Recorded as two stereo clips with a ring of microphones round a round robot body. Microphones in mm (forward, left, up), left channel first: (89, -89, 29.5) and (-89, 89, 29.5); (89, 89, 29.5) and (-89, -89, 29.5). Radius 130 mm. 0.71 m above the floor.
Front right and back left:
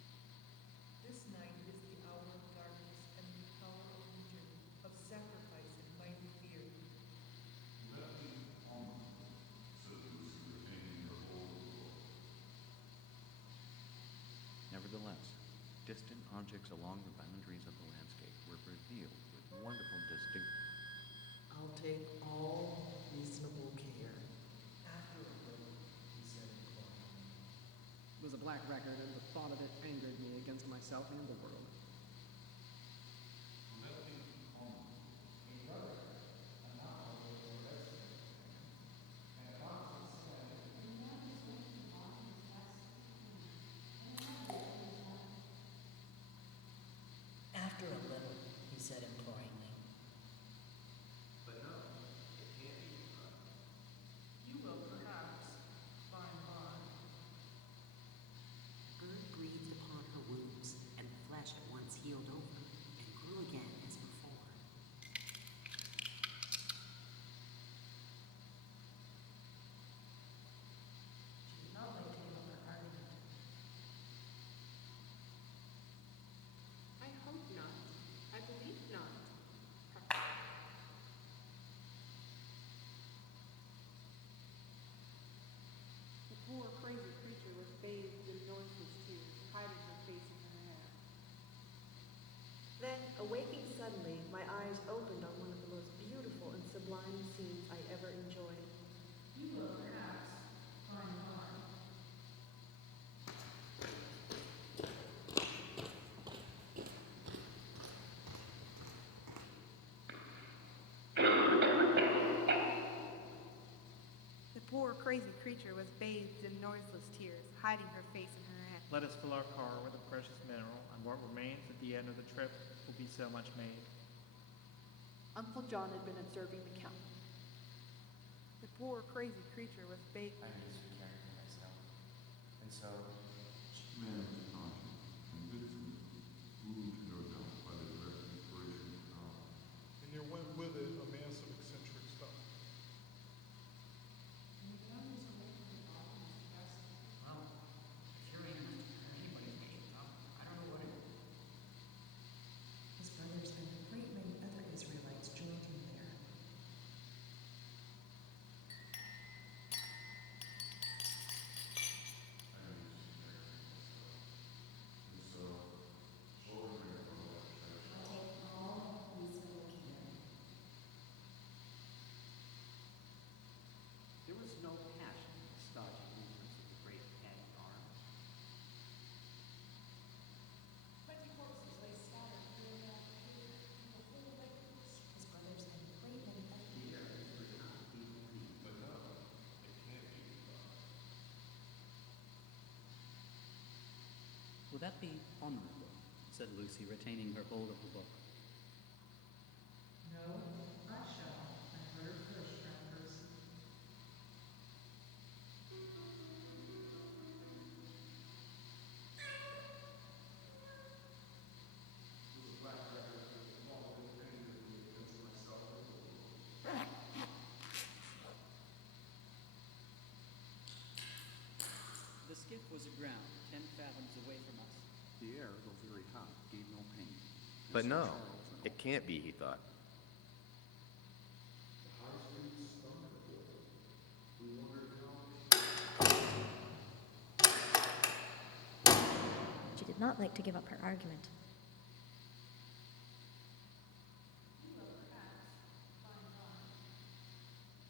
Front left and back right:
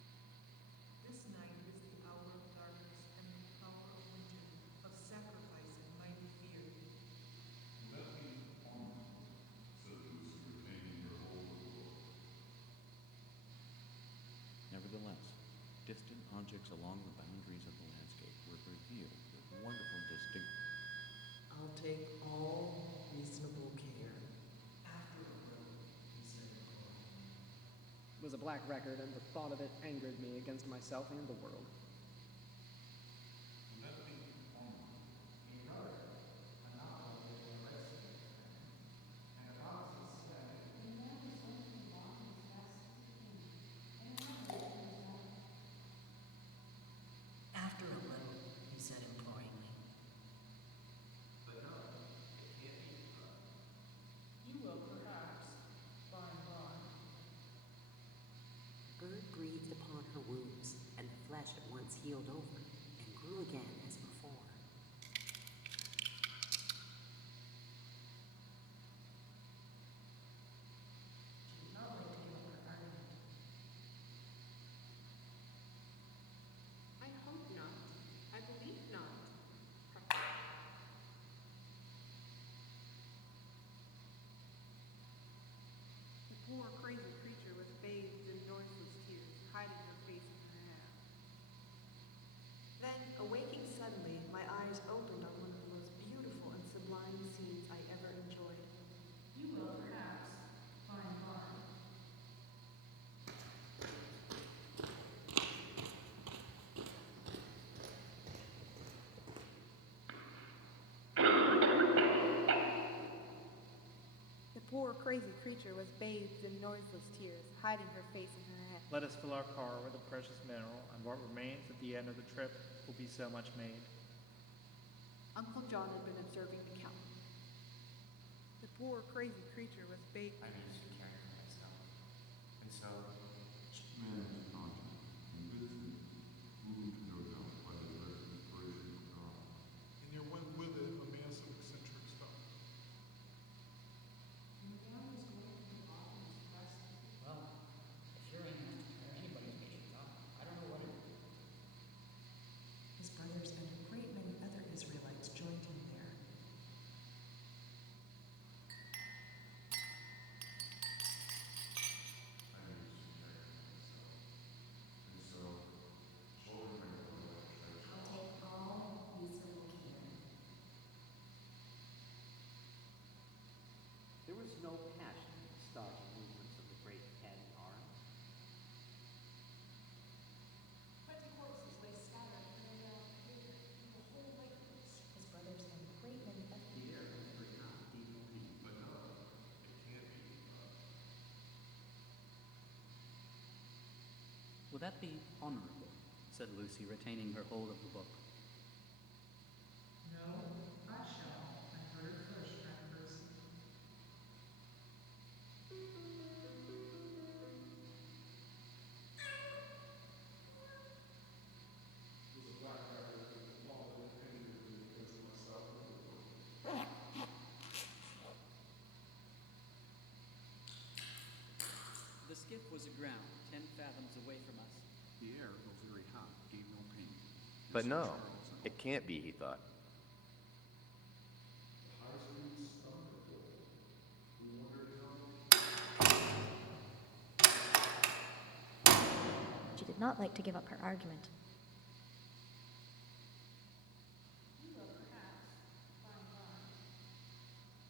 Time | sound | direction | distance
1.0 | a woman speaking | 100° right | 3.5 m
7.8 | a man speaking | 100° left | 5 m
14.7 | a man speaking | 35° left | 1.0 m
19.5 | a flute | 160° right | 0.9 m
21.5 | a woman speaking | straight ahead | 2.5 m
24.8 | a man speaking | 30° left | 4 m
28.2 | a man speaking | 135° left | 0.8 m
33.7 | a man speaking | 175° left | 4.5 m
35.5 | a man speaking | 160° right | 5.5 m
40.8 | a woman speaking | 105° left | 4.5 m
44.2 | a splash | 50° left | 4.5 m
47.5 | a man speaking | 110° right | 2.5 m
51.5 | a man speaking | 130° right | 7 m
54.4 | a woman speaking | 25° right | 5 m
58.9 | a woman speaking | 145° left | 2.0 m
65.0 | a crack | 140° right | 1.3 m
71.5 | a woman speaking | 90° right | 5 m
77.0 | a woman speaking | straight ahead | 2.5 m
80.1 | a clap | 40° left | 3.5 m
86.3 | a woman speaking | 65° left | 1.3 m
92.8 | a woman speaking | 50° left | 2.5 m
99.3 | a woman speaking | 175° right | 4.5 m
103.3 | footsteps | 85° right | 2.5 m
110.1 | a cough | 175° right | 4 m
114.5 | a woman speaking | 25° right | 1.0 m
118.9 | a man speaking | 45° right | 0.9 m
125.3 | a woman speaking | 45° left | 1.8 m
128.6 | a woman speaking | 35° left | 0.9 m
130.4 | a man speaking | 60° left | 4 m
133.9 | a man speaking | 135° right | 5.5 m
140.0 | a man speaking | 40° left | 3 m
144.6 | a woman speaking | 5° left | 6.5 m
147.2 | a man speaking | 155° left | 3.5 m
153.0 | a woman speaking | 80° left | 4 m
158.7 | a clink | 110° right | 2.5 m
162.5 | a man speaking | 90° left | 4.5 m
167.8 | a woman speaking | 20° left | 7 m
174.3 | a man speaking | 50° right | 1.9 m
181.1 | a woman speaking | 15° left | 4.5 m
185.2 | a woman speaking | 50° right | 4 m
186.7 | a man speaking | 5° left | 9 m
188.6 | a man speaking | 110° right | 5.5 m
194.7 | a man speaking | 40° right | 0.8 m
200.0 | a woman speaking | 175° right | 8.5 m
205.7 | a piano | 130° left | 2.5 m
209.2 | a cat meowing | 85° left | 3.5 m
212.3 | a man speaking | 160° left | 9 m
216.6 | a zipper | 15° right | 1.2 m
220.7 | chewing | 25° left | 7 m
222.2 | a man speaking | 90° left | 1.3 m
225.2 | a man speaking | 125° right | 1.3 m
227.7 | a man speaking | 40° right | 0.6 m
231.8 | a man speaking | 40° left | 9.5 m
235.5 | a door slam | 120° right | 1.2 m
239.8 | a woman speaking | 50° right | 0.6 m
244.6 | a woman speaking | 50° right | 4.5 m